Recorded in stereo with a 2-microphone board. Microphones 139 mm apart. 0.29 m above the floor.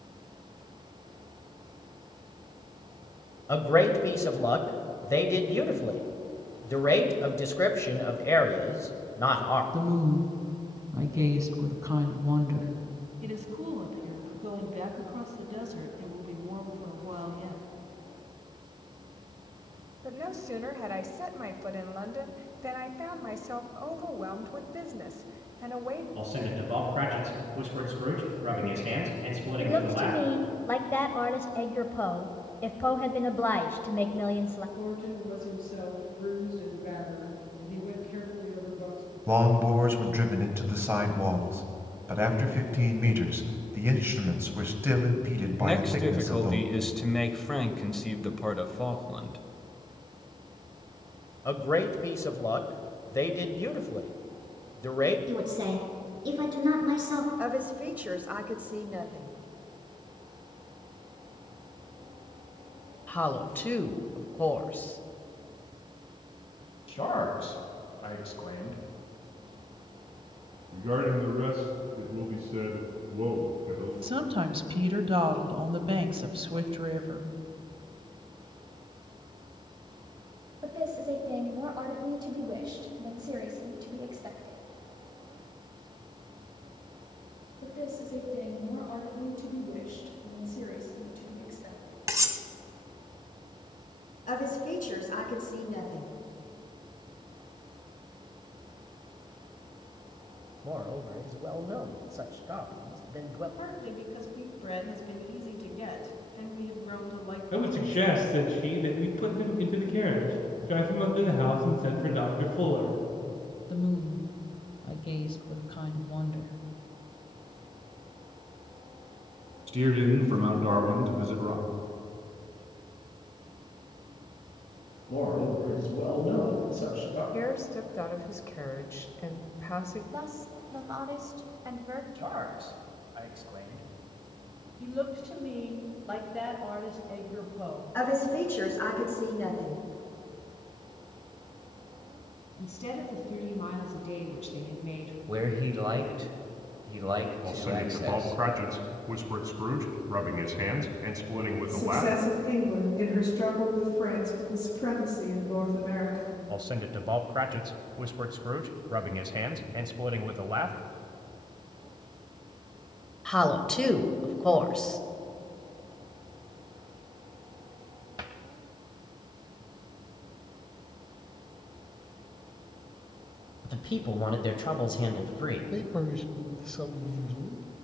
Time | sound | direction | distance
3.5 | a man speaking | 20° left (ahead or behind) | 1.4 m
9.7 | a woman speaking | 25° right (ahead or behind) | 1.9 m
13.2 | a woman speaking | 55° right (ahead or behind) | 2 m
20.0 | a woman speaking | 20° right (ahead or behind) | 1.1 m
26.1 | a man speaking | 55° right (ahead or behind) | 3.5 m
29.6 | a woman speaking | 15° left (ahead or behind) | 1.0 m
34.8 | a woman speaking | 80° left | 5 m
39.3 | a man speaking | 20° right (ahead or behind) | 1.9 m
45.6 | a man speaking | 5° left (ahead or behind) | 1.0 m
51.5 | a man speaking | 20° left (ahead or behind) | 0.9 m
55.3 | a woman speaking | 30° right (ahead or behind) | 3.5 m
57.4 | a woman speaking | 10° right (ahead or behind) | 1.1 m
63.1 | a woman speaking | 15° left (ahead or behind) | 0.9 m
66.9 | a man speaking | 40° left (ahead or behind) | 2.5 m
70.7 | a man speaking | 45° right (ahead or behind) | 2.0 m
74.0 | a woman speaking | 40° right (ahead or behind) | 1.1 m
80.6 | a woman speaking | 30° right (ahead or behind) | 1.5 m
87.6 | a woman speaking | 75° left (ahead or behind) | 4.5 m
92.1 | cutlery clinking | 20° right (ahead or behind) | 0.9 m
94.3 | a woman speaking | 70° left (ahead or behind) | 3 m
100.6 | a man speaking | 25° right (ahead or behind) | 1.1 m
103.6 | a woman speaking | 55° left (ahead or behind) | 2.5 m
107.5 | a man speaking | 65° left (ahead or behind) | 3.5 m
113.7 | a woman speaking | 40° left (ahead or behind) | 1.2 m
119.7 | a man speaking | 50° right (ahead or behind) | 2.5 m
125.1 | a man speaking | 80° left | 6 m
127.3 | a woman speaking | 20° left (ahead or behind) | 1.0 m
130.1 | a woman speaking | 25° right (ahead or behind) | 1.6 m
132.2 | a man speaking | 40° right (ahead or behind) | 2 m
134.8 | a woman speaking | 5° right (ahead or behind) | 1.7 m
137.9 | a woman speaking | 15° left (ahead or behind) | 3.5 m
142.6 | a woman speaking | 50° left (ahead or behind) | 2.5 m
145.3 | a man speaking | 30° right (ahead or behind) | 1.6 m
147.4 | a man speaking | 25° right (ahead or behind) | 2 m
151.6 | a woman speaking | 30° left (ahead or behind) | 7 m
156.5 | a man speaking | 30° right (ahead or behind) | 1.0 m
163.2 | a woman speaking | 5° left (ahead or behind) | 1.2 m
168.2 | a cupboard door | 30° right (ahead or behind) | 1.2 m
173.6 | a man speaking | 35° left (ahead or behind) | 1.3 m
175.7 | a man speaking | 5° left (ahead or behind) | 0.9 m